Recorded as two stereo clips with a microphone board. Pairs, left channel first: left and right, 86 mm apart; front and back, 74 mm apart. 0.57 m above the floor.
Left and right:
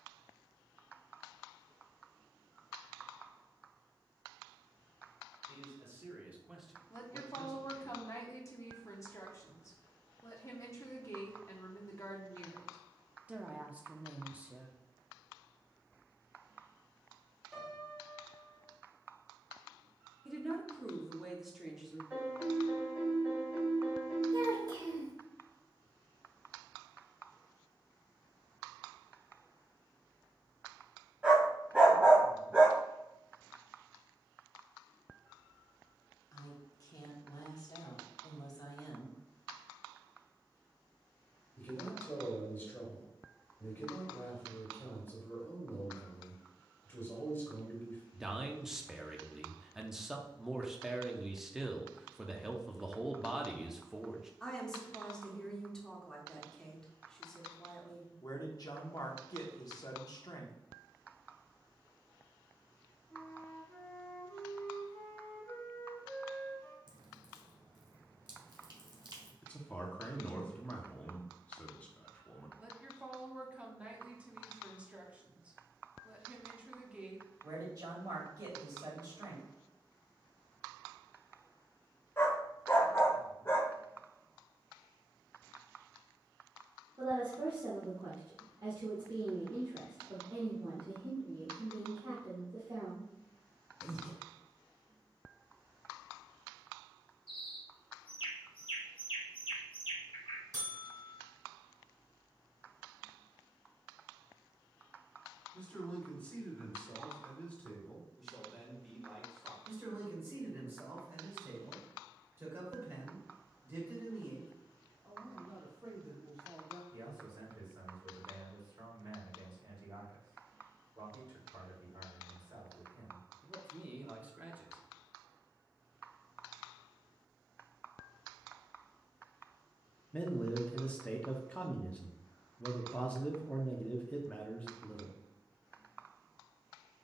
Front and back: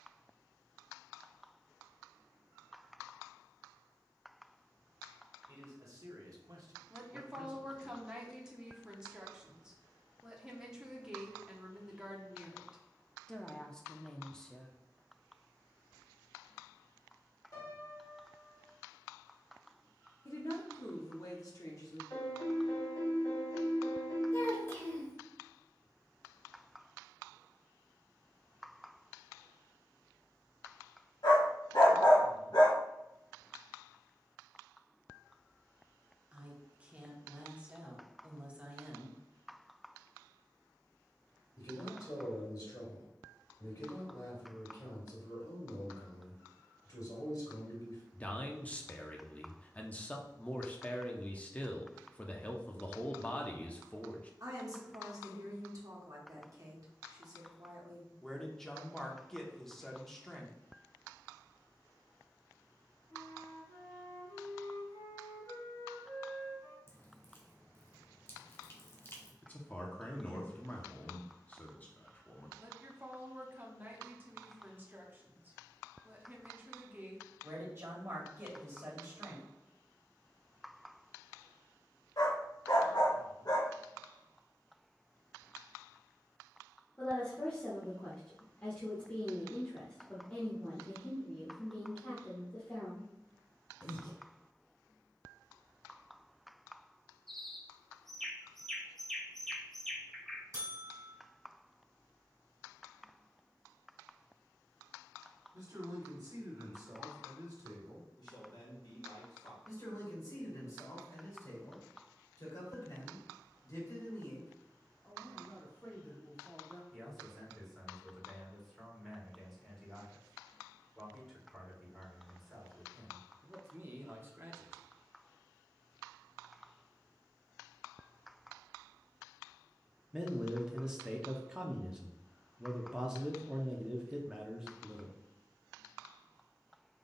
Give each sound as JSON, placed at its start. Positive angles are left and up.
{"t": 5.5, "sound": "a man speaking", "azimuth_deg": -140, "distance_m": 1.7}
{"t": 6.9, "sound": "a woman speaking", "azimuth_deg": 105, "distance_m": 0.7}
{"t": 13.3, "sound": "a woman speaking", "azimuth_deg": -60, "distance_m": 0.6}
{"t": 17.5, "sound": "a piano", "azimuth_deg": -5, "distance_m": 1.7}
{"t": 20.2, "sound": "a woman speaking", "azimuth_deg": -5, "distance_m": 0.9}
{"t": 22.1, "sound": "a piano", "azimuth_deg": -25, "distance_m": 2.0}
{"t": 24.3, "sound": "a child speaking", "azimuth_deg": -55, "distance_m": 1.6}
{"t": 31.2, "sound": "a dog barking", "azimuth_deg": -15, "distance_m": 1.3}
{"t": 36.3, "sound": "a woman speaking", "azimuth_deg": 115, "distance_m": 1.0}
{"t": 41.6, "sound": "a man speaking", "azimuth_deg": 25, "distance_m": 2.0}
{"t": 48.1, "sound": "a man speaking", "azimuth_deg": -15, "distance_m": 0.6}
{"t": 54.4, "sound": "a woman speaking", "azimuth_deg": 170, "distance_m": 1.3}
{"t": 58.2, "sound": "a man speaking", "azimuth_deg": 80, "distance_m": 0.9}
{"t": 63.1, "sound": "a flute", "azimuth_deg": 30, "distance_m": 2.0}
{"t": 66.9, "sound": "dripping", "azimuth_deg": -60, "distance_m": 1.1}
{"t": 69.4, "sound": "a man speaking", "azimuth_deg": 40, "distance_m": 0.7}
{"t": 72.6, "sound": "a woman speaking", "azimuth_deg": -150, "distance_m": 0.9}
{"t": 77.4, "sound": "a man speaking", "azimuth_deg": -130, "distance_m": 2.5}
{"t": 82.2, "sound": "a dog barking", "azimuth_deg": 30, "distance_m": 0.7}
{"t": 87.0, "sound": "a woman speaking", "azimuth_deg": -70, "distance_m": 1.2}
{"t": 93.8, "sound": "breathing", "azimuth_deg": -10, "distance_m": 0.9}
{"t": 97.3, "sound": "a bird", "azimuth_deg": 85, "distance_m": 0.8}
{"t": 100.5, "sound": "a buzzer", "azimuth_deg": -135, "distance_m": 1.9}
{"t": 105.5, "sound": "a man speaking", "azimuth_deg": 160, "distance_m": 1.8}
{"t": 108.2, "sound": "a man speaking", "azimuth_deg": 5, "distance_m": 1.6}
{"t": 109.7, "sound": "a man speaking", "azimuth_deg": -30, "distance_m": 2.0}
{"t": 115.0, "sound": "a man speaking", "azimuth_deg": -65, "distance_m": 1.6}
{"t": 116.9, "sound": "a man speaking", "azimuth_deg": -90, "distance_m": 2.0}
{"t": 123.4, "sound": "a man speaking", "azimuth_deg": -145, "distance_m": 0.8}
{"t": 130.1, "sound": "a man speaking", "azimuth_deg": 120, "distance_m": 0.6}